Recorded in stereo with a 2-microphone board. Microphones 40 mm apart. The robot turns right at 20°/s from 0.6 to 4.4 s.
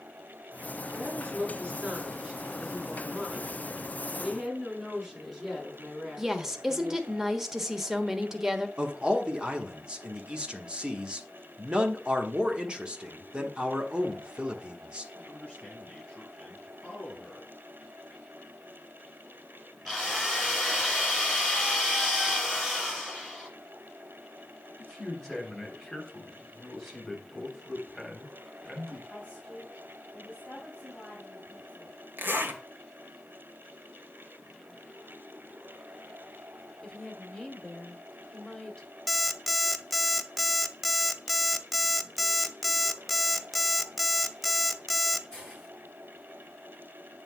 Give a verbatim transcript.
That was most astonished, as he bought mine. But he had no notion as yet of my raft. Yes, isn't it nice to see so many together? Of all the islands in the eastern seas, none are more interesting than our own Philippines. Understand nature and follow her. If you examine it carefully, you will see that both the pen and the... We discovered some writing in the pencil. If he had remained there, he might...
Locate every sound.
0.9 s a woman speaking: 70° right, 4.5 m; by 7.2 s straight ahead, 4.5 m
6.2 s a woman speaking: 10° right (ahead or behind), 1.2 m
8.8 s a man speaking: 25° right (ahead or behind), 1.2 m
15.2 s a man speaking: 20° left (ahead or behind), 6 m
19.9 s a drill: 5° left (ahead or behind), 7.5 m
24.8 s a man speaking: 10° left (ahead or behind), 3.5 m
29.1 s a woman speaking: 20° left (ahead or behind), 3.5 m
32.2 s a zipper: 60° right (ahead or behind), 1.8 m
36.8 s a woman speaking: 20° left (ahead or behind), 1.6 m
39.1 s an alarm clock: centre (ahead or behind), 0.7 m
45.3 s a hiss: 15° left (ahead or behind), 7 m